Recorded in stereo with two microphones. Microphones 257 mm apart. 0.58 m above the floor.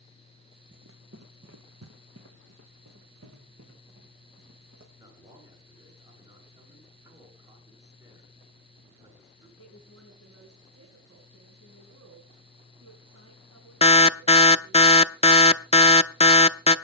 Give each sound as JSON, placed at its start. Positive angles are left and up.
{"t": 0.7, "sound": "running footsteps", "side_deg": -45, "distance_m": 0.8}
{"t": 5.0, "sound": "a man speaking", "side_deg": -15, "distance_m": 9.0}
{"t": 9.6, "sound": "a woman speaking", "side_deg": -65, "distance_m": 4.5}
{"t": 13.8, "sound": "an alarm", "side_deg": 25, "distance_m": 0.6}